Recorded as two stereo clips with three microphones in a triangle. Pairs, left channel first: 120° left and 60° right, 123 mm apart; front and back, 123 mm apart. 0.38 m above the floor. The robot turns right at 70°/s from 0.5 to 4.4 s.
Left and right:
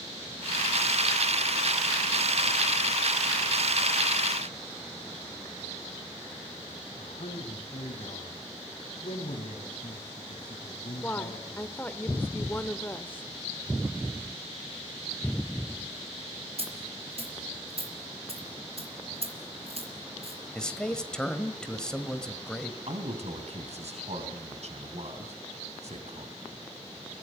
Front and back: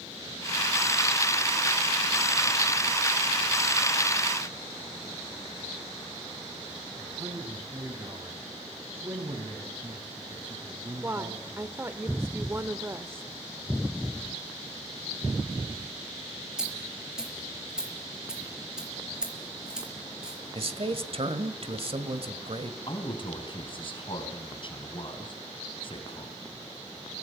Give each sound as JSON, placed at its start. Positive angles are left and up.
{"t": 7.0, "sound": "a man speaking", "azimuth_deg": 135, "distance_m": 3.5}
{"t": 11.0, "sound": "a woman speaking", "azimuth_deg": 160, "distance_m": 1.0}
{"t": 16.6, "sound": "a dropped coin", "azimuth_deg": -95, "distance_m": 4.0}
{"t": 20.6, "sound": "a man speaking", "azimuth_deg": -155, "distance_m": 1.8}
{"t": 22.9, "sound": "a man speaking", "azimuth_deg": -40, "distance_m": 3.5}